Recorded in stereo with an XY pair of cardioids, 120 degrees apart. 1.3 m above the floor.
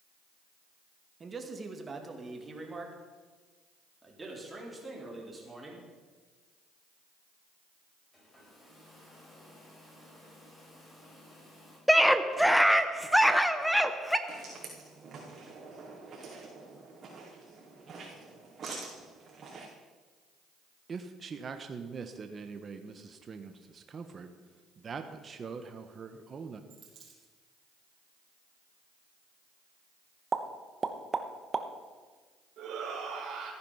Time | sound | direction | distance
1.2 | a man speaking | 30° right | 1.7 m
8.1 | a hair dryer | 20° left | 5 m
11.9 | a scream | straight ahead | 0.6 m
14.3 | footsteps | 40° right | 4.5 m
20.9 | a man speaking | 35° right | 1.0 m
26.7 | a dropped coin | 45° right | 4 m
30.3 | a pop | 25° right | 1.0 m
32.6 | a shout | 60° right | 2.5 m